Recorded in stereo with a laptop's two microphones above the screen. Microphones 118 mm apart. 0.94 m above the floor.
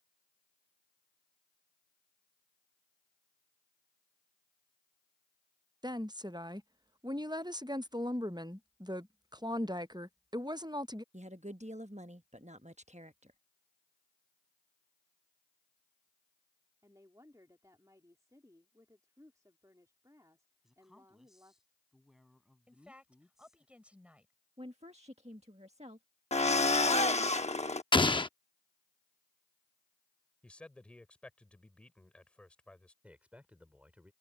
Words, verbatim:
Then, said I, when you led us against the lumberman, the Klondiker, it wasn't altogether— He had a good deal of money, but not much character. And they wondered at that mighty city with its roofs of burnished brass His and long and lofty— the wearer of the In fact, boots. I'll begin tonight. When first she came to herself, he said that he expected to be beaten at first by this. They expected the boy to re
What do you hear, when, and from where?
5.8 s a woman speaking: 35° right (ahead or behind)
11.1 s a woman speaking: 80° right
16.8 s a woman speaking: 30° right (ahead or behind)
20.6 s a woman speaking: 5° right (ahead or behind)
22.7 s a woman speaking: 10° right (ahead or behind)
24.6 s a woman speaking: 65° right (ahead or behind)
26.3 s a drill: 70° left (ahead or behind)
27.9 s an explosion: 45° left (ahead or behind)
30.4 s a man speaking: 10° left (ahead or behind)
33.0 s a man speaking: 10° right (ahead or behind)